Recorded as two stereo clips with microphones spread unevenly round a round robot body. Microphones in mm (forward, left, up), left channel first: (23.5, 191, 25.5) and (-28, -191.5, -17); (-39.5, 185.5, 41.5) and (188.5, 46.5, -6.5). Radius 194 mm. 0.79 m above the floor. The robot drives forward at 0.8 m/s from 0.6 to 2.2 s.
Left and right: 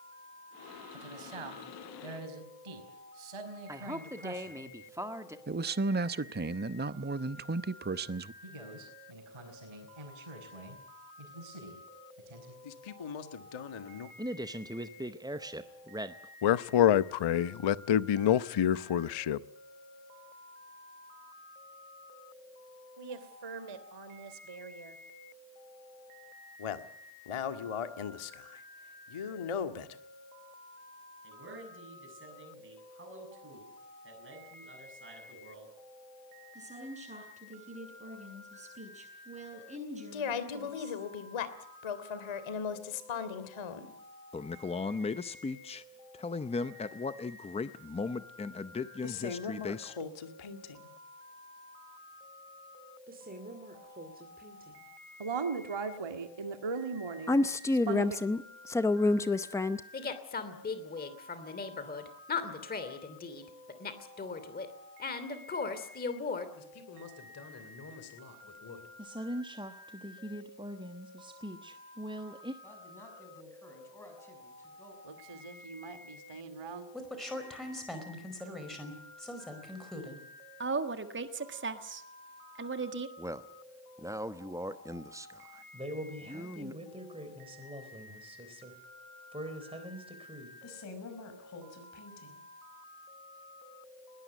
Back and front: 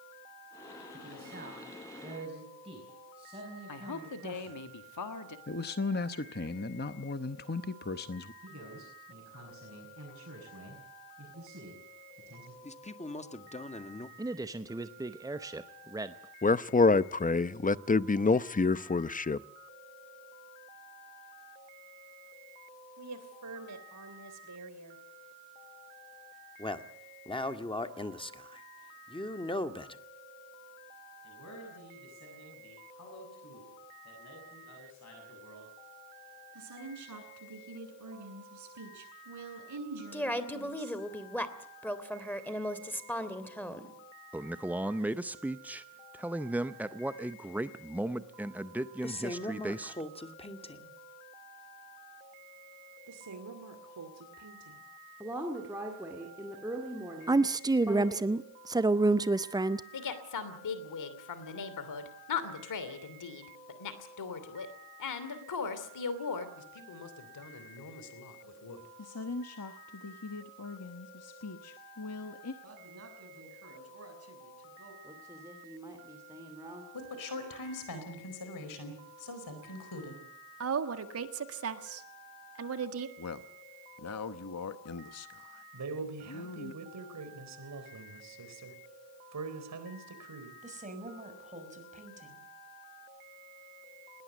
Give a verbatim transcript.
I hope the day may be far di- It was soon ascertained that not more than twenty persons... He goes, in a condescending, amateurish way, into the city, attending... These people must have done an enormous... In addition to his big airship, Red... Wherefore I pray, let there be no fear for the ship. We affirm it on this barrier. Well, now you are in the sky. You know better. And we're indeed descending the hollow tube that led to the other side of the world. A sudden shock to the heated organs of speech will injure... Dear, I do believe it will be wet, broke from her in a most desponding tone. So Nicolon made a speech, telling them at what a great moment in Adityan the history they... The same remark holds of painting. The same remark holds of painting. Along the driveway in the early morning... Unstewed, Remsen, said O'Roon to his friend. They get some bigwig from the neighborhood. Not in the trade, indeed, but next door to it. And, of course, the award... These people must have done an enormous lot with wood. A sudden shock to the heated organs of speech will... In- God did not give them courage or activity to go... Looks as if you might be staying round. With what short time spent in consideration, Sozin concluded. Oh, what a great success. And what a deep... Well... Now you are in the sky. They will be happy you... with their greatness and loveliness, sister, for it is heaven's decree. The same remark holds of painting.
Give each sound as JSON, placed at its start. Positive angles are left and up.
{"t": 0.9, "sound": "a man speaking", "azimuth_deg": -95, "distance_m": 4.5}
{"t": 3.7, "sound": "a man speaking", "azimuth_deg": 180, "distance_m": 1.7}
{"t": 5.5, "sound": "a man speaking", "azimuth_deg": -150, "distance_m": 0.7}
{"t": 8.4, "sound": "a man speaking", "azimuth_deg": -85, "distance_m": 5.0}
{"t": 12.6, "sound": "a man speaking", "azimuth_deg": 80, "distance_m": 1.9}
{"t": 14.2, "sound": "a man speaking", "azimuth_deg": -50, "distance_m": 0.7}
{"t": 16.4, "sound": "a man speaking", "azimuth_deg": 85, "distance_m": 0.8}
{"t": 23.0, "sound": "a woman speaking", "azimuth_deg": -70, "distance_m": 2.5}
{"t": 26.6, "sound": "a man speaking", "azimuth_deg": 75, "distance_m": 1.8}
{"t": 31.2, "sound": "a man speaking", "azimuth_deg": -160, "distance_m": 7.5}
{"t": 36.5, "sound": "a woman speaking", "azimuth_deg": -25, "distance_m": 8.0}
{"t": 40.1, "sound": "a woman speaking", "azimuth_deg": 65, "distance_m": 3.0}
{"t": 44.3, "sound": "a man speaking", "azimuth_deg": 15, "distance_m": 0.7}
{"t": 49.0, "sound": "a woman speaking", "azimuth_deg": 75, "distance_m": 2.5}
{"t": 53.1, "sound": "a woman speaking", "azimuth_deg": -30, "distance_m": 2.5}
{"t": 55.2, "sound": "a woman speaking", "azimuth_deg": -115, "distance_m": 1.7}
{"t": 57.3, "sound": "a woman speaking", "azimuth_deg": -5, "distance_m": 0.7}
{"t": 59.9, "sound": "a woman speaking", "azimuth_deg": 150, "distance_m": 3.0}
{"t": 66.5, "sound": "a man speaking", "azimuth_deg": 135, "distance_m": 3.0}
{"t": 69.0, "sound": "a woman speaking", "azimuth_deg": -170, "distance_m": 1.1}
{"t": 72.6, "sound": "a man speaking", "azimuth_deg": 0, "distance_m": 6.0}
{"t": 75.0, "sound": "a man speaking", "azimuth_deg": -110, "distance_m": 2.5}
{"t": 76.9, "sound": "a woman speaking", "azimuth_deg": 175, "distance_m": 4.5}
{"t": 80.6, "sound": "a woman speaking", "azimuth_deg": -45, "distance_m": 1.6}
{"t": 83.2, "sound": "a man speaking", "azimuth_deg": -175, "distance_m": 0.9}
{"t": 85.7, "sound": "a man speaking", "azimuth_deg": -20, "distance_m": 4.0}
{"t": 90.6, "sound": "a woman speaking", "azimuth_deg": 30, "distance_m": 6.5}